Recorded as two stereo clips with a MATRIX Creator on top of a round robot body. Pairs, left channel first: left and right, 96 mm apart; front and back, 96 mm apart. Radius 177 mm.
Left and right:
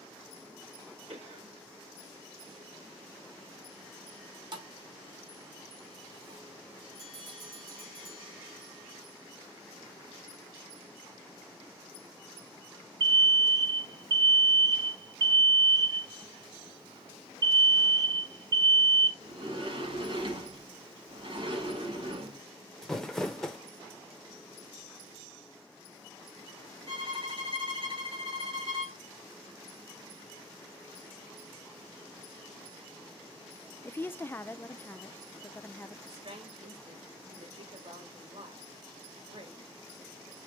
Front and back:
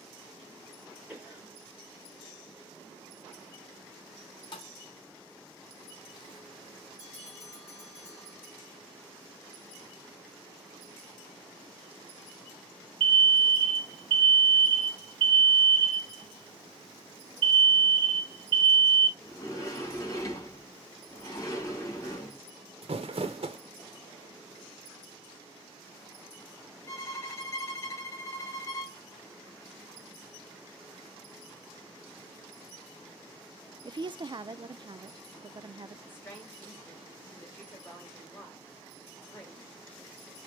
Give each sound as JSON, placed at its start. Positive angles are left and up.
{"t": 1.1, "sound": "a cough", "azimuth_deg": -100, "distance_m": 3.5}
{"t": 4.5, "sound": "a thud", "azimuth_deg": -45, "distance_m": 1.1}
{"t": 7.0, "sound": "a bell", "azimuth_deg": -70, "distance_m": 2.5}
{"t": 13.0, "sound": "an alarm", "azimuth_deg": -140, "distance_m": 0.6}
{"t": 19.2, "sound": "a sliding door", "azimuth_deg": -60, "distance_m": 2.5}
{"t": 22.8, "sound": "crumpling", "azimuth_deg": 175, "distance_m": 1.1}
{"t": 26.9, "sound": "a violin", "azimuth_deg": -55, "distance_m": 1.8}
{"t": 33.9, "sound": "a woman speaking", "azimuth_deg": 155, "distance_m": 0.5}
{"t": 36.0, "sound": "a woman speaking", "azimuth_deg": -70, "distance_m": 3.0}